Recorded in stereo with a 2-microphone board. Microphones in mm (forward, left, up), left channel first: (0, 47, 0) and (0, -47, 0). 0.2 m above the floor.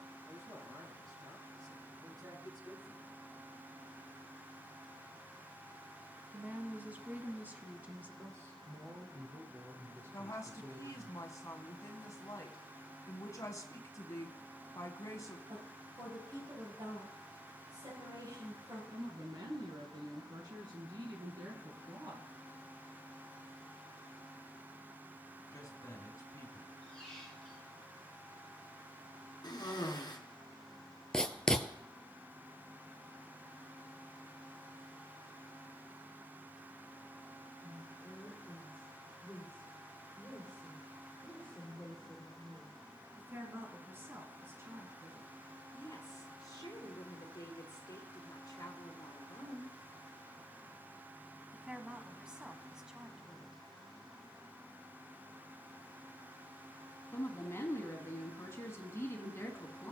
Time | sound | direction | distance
0.3 | a man speaking | 45° right (ahead or behind) | 5 m
6.3 | a woman speaking | 20° right (ahead or behind) | 1.3 m
8.2 | a man speaking | 30° right (ahead or behind) | 3 m
10.1 | a woman speaking | 35° left (ahead or behind) | 1.4 m
15.5 | a woman speaking | 45° right (ahead or behind) | 6.5 m
18.9 | a woman speaking | 45° right (ahead or behind) | 1.8 m
25.5 | a man speaking | 35° left (ahead or behind) | 2.5 m
26.8 | a squeak | 10° left (ahead or behind) | 4 m
29.4 | a cough | 50° left (ahead or behind) | 2 m
31.1 | writing | 5° left (ahead or behind) | 0.9 m
37.6 | a woman speaking | 15° left (ahead or behind) | 6 m
43.2 | a woman speaking | 25° right (ahead or behind) | 2.5 m
45.7 | a woman speaking | 40° left (ahead or behind) | 2.5 m
51.5 | a woman speaking | 10° right (ahead or behind) | 1.2 m
57.1 | a woman speaking | 30° left (ahead or behind) | 1.9 m